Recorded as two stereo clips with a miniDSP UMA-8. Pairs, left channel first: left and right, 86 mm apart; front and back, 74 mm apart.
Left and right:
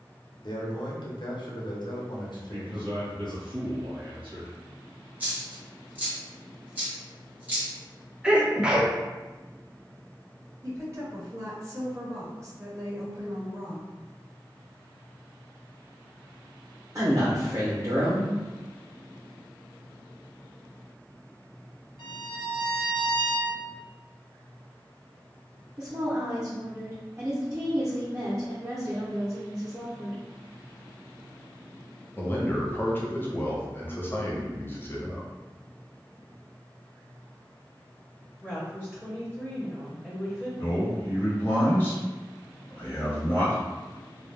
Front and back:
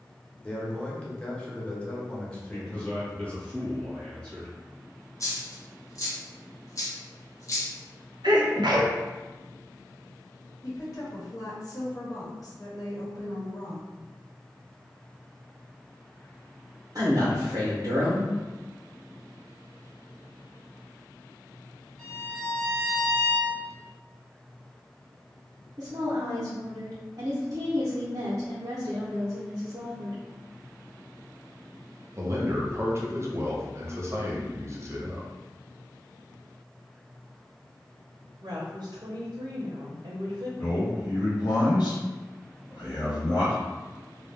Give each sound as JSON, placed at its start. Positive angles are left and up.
{"t": 0.4, "sound": "a man speaking", "azimuth_deg": 70, "distance_m": 0.7}
{"t": 2.4, "sound": "a man speaking", "azimuth_deg": -75, "distance_m": 1.3}
{"t": 5.2, "sound": "a dropped coin", "azimuth_deg": -25, "distance_m": 0.9}
{"t": 8.2, "sound": "a sneeze", "azimuth_deg": -170, "distance_m": 0.6}
{"t": 10.6, "sound": "a woman speaking", "azimuth_deg": -35, "distance_m": 1.0}
{"t": 16.9, "sound": "a man speaking", "azimuth_deg": -145, "distance_m": 0.7}
{"t": 22.0, "sound": "a violin", "azimuth_deg": 80, "distance_m": 1.2}
{"t": 25.8, "sound": "a woman speaking", "azimuth_deg": -145, "distance_m": 0.6}
{"t": 32.2, "sound": "a man speaking", "azimuth_deg": 145, "distance_m": 0.6}
{"t": 38.4, "sound": "a woman speaking", "azimuth_deg": 175, "distance_m": 0.6}
{"t": 40.6, "sound": "a man speaking", "azimuth_deg": 20, "distance_m": 1.0}